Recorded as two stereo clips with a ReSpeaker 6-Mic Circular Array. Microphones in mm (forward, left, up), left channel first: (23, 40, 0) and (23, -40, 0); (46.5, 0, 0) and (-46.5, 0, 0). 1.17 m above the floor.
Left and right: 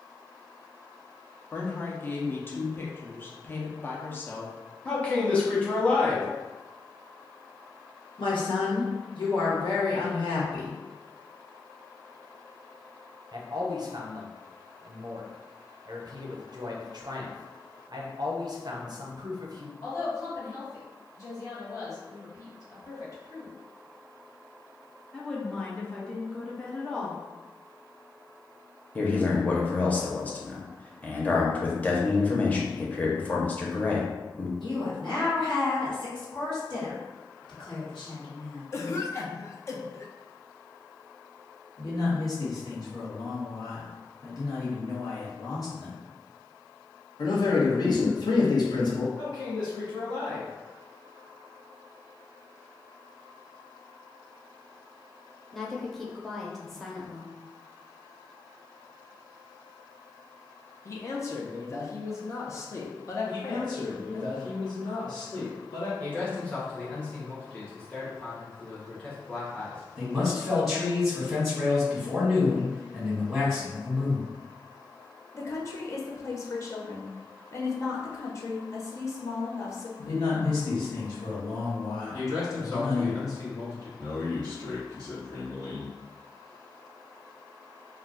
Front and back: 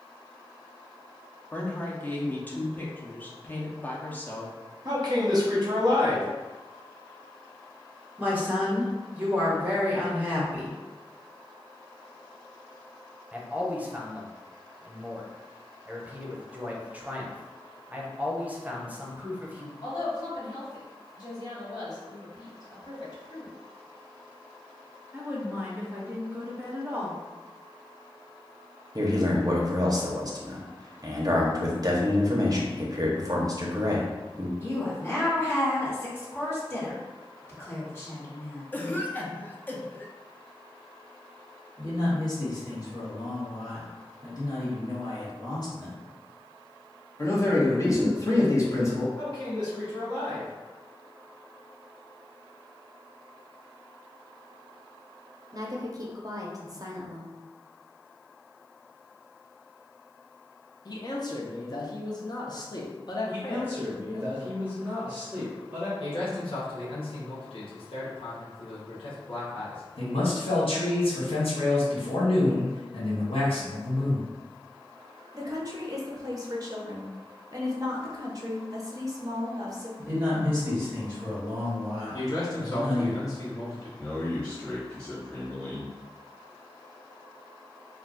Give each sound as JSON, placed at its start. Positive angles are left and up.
{"t": 1.5, "sound": "a woman speaking", "azimuth_deg": 50, "distance_m": 0.6}
{"t": 4.8, "sound": "a man speaking", "azimuth_deg": 160, "distance_m": 0.8}
{"t": 8.2, "sound": "a woman speaking", "azimuth_deg": 105, "distance_m": 1.1}
{"t": 13.3, "sound": "a man speaking", "azimuth_deg": -110, "distance_m": 0.6}
{"t": 19.8, "sound": "a woman speaking", "azimuth_deg": 45, "distance_m": 1.5}
{"t": 25.1, "sound": "a woman speaking", "azimuth_deg": 155, "distance_m": 0.6}
{"t": 28.9, "sound": "a man speaking", "azimuth_deg": 155, "distance_m": 0.6}
{"t": 34.6, "sound": "a woman speaking", "azimuth_deg": 65, "distance_m": 1.3}
{"t": 38.7, "sound": "a cough", "azimuth_deg": 60, "distance_m": 0.5}
{"t": 41.8, "sound": "a man speaking", "azimuth_deg": 45, "distance_m": 1.4}
{"t": 47.2, "sound": "a man speaking", "azimuth_deg": 55, "distance_m": 0.9}
{"t": 49.1, "sound": "a man speaking", "azimuth_deg": 50, "distance_m": 1.0}
{"t": 55.5, "sound": "a woman speaking", "azimuth_deg": 175, "distance_m": 0.5}
{"t": 60.9, "sound": "a man speaking", "azimuth_deg": 35, "distance_m": 0.6}
{"t": 63.3, "sound": "a man speaking", "azimuth_deg": 110, "distance_m": 0.9}
{"t": 66.0, "sound": "a man speaking", "azimuth_deg": 15, "distance_m": 0.8}
{"t": 70.0, "sound": "a man speaking", "azimuth_deg": 0, "distance_m": 1.4}
{"t": 75.3, "sound": "a woman speaking", "azimuth_deg": 135, "distance_m": 0.6}
{"t": 80.0, "sound": "a man speaking", "azimuth_deg": 115, "distance_m": 1.3}
{"t": 82.1, "sound": "a man speaking", "azimuth_deg": 45, "distance_m": 1.3}
{"t": 84.0, "sound": "a man speaking", "azimuth_deg": 60, "distance_m": 1.4}